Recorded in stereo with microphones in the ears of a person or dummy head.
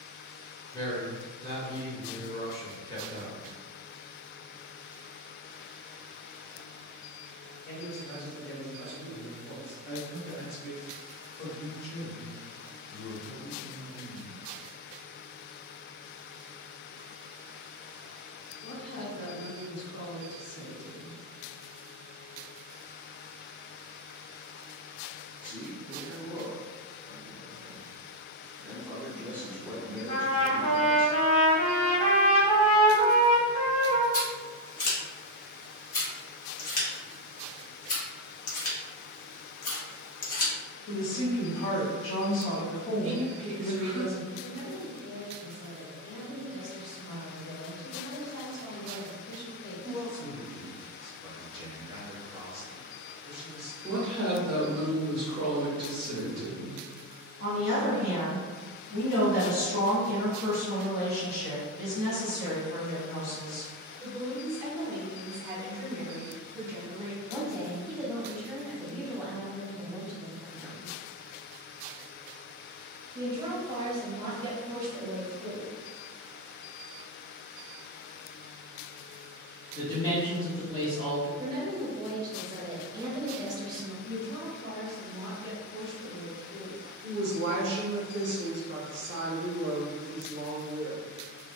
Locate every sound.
0.7 s a man speaking: 15° left (ahead or behind), 0.9 m
7.6 s a man speaking: 20° left (ahead or behind), 1.1 m
9.8 s a man speaking: 45° left (ahead or behind), 0.9 m
18.6 s a woman speaking: 70° left (ahead or behind), 0.8 m
25.4 s a man speaking: 10° right (ahead or behind), 0.8 m
30.1 s a trumpet: 35° left (ahead or behind), 0.9 m
34.1 s scissors: 40° left (ahead or behind), 0.6 m
40.9 s a woman speaking: 70° left (ahead or behind), 0.9 m
43.0 s a woman speaking: 35° right (ahead or behind), 0.8 m
44.4 s a woman speaking: 25° left (ahead or behind), 0.9 m
49.8 s a man speaking: 30° left (ahead or behind), 1.0 m
53.8 s a woman speaking: 5° right (ahead or behind), 0.7 m
57.4 s a woman speaking: 50° left (ahead or behind), 1.4 m
64.0 s a woman speaking: 15° right (ahead or behind), 1.0 m
67.2 s a woman speaking: 10° right (ahead or behind), 0.6 m
73.2 s a woman speaking: 20° right (ahead or behind), 0.8 m
79.8 s a man speaking: 30° left (ahead or behind), 0.8 m
81.4 s a woman speaking: 20° right (ahead or behind), 0.7 m
84.0 s a woman speaking: 25° left (ahead or behind), 1.0 m
87.0 s a woman speaking: 60° right (ahead or behind), 0.6 m